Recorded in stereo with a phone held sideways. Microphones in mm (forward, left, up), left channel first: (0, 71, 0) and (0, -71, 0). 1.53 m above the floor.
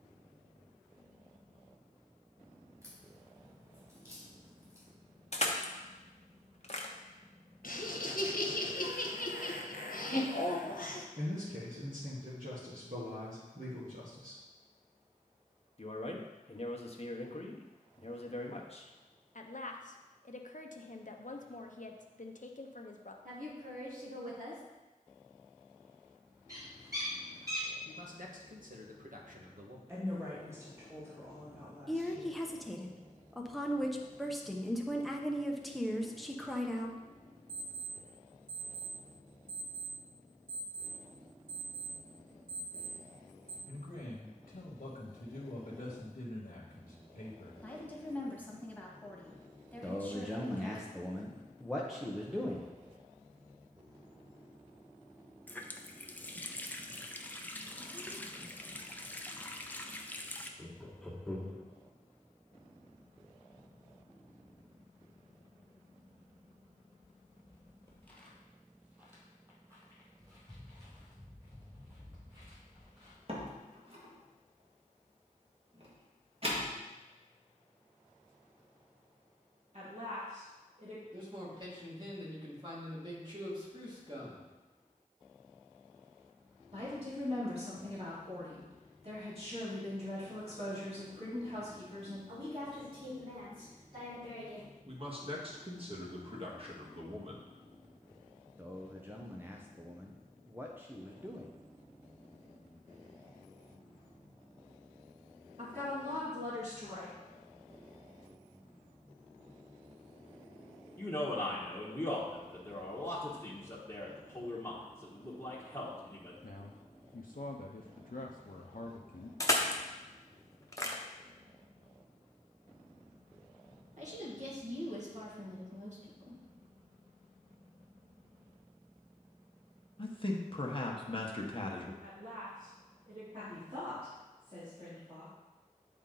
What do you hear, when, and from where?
2.8 s a crack: 20° right (ahead or behind), 2.5 m
5.3 s crushing: 50° left (ahead or behind), 0.9 m
7.6 s laughter: 80° left, 1.1 m
11.2 s a man speaking: 65° right (ahead or behind), 1.6 m
15.8 s a man speaking: 45° left (ahead or behind), 0.9 m
19.4 s a woman speaking: 65° left (ahead or behind), 0.7 m
23.2 s a woman speaking: 70° right (ahead or behind), 1.5 m
26.5 s a bird: 25° right (ahead or behind), 4 m
27.9 s a man speaking: 70° right (ahead or behind), 1.3 m
29.9 s a woman speaking: 20° right (ahead or behind), 2 m
31.9 s a woman speaking: centre (ahead or behind), 0.9 m
37.5 s an alarm clock: 75° right (ahead or behind), 2.5 m
43.7 s a man speaking: 75° left (ahead or behind), 1.2 m
47.6 s a woman speaking: 10° left (ahead or behind), 1.5 m
49.8 s a man speaking: centre (ahead or behind), 0.7 m
55.5 s a running tap: 10° left (ahead or behind), 0.5 m
60.6 s laughter: 5° left (ahead or behind), 1.2 m
67.0 s footsteps: 40° left (ahead or behind), 1.9 m; by 73.2 s 35° right (ahead or behind), 6.5 m
73.3 s a door slam: 45° right (ahead or behind), 1.6 m
79.7 s a woman speaking: 55° right (ahead or behind), 1.9 m
81.1 s a man speaking: 35° right (ahead or behind), 2 m
86.7 s a woman speaking: 45° right (ahead or behind), 2.5 m
92.3 s a woman speaking: 40° right (ahead or behind), 4 m
94.9 s a man speaking: 40° right (ahead or behind), 1.6 m
98.6 s a man speaking: 15° right (ahead or behind), 0.6 m
105.6 s a woman speaking: 50° right (ahead or behind), 2.0 m
111.0 s a man speaking: 15° left (ahead or behind), 1.2 m
116.4 s a man speaking: 80° left, 0.6 m
119.4 s crushing: 25° left (ahead or behind), 0.8 m
124.0 s a woman speaking: 60° right (ahead or behind), 2.0 m
130.0 s a man speaking: 40° left (ahead or behind), 1.0 m
132.0 s a woman speaking: 70° right (ahead or behind), 1.9 m
133.3 s a woman speaking: 45° right (ahead or behind), 3.5 m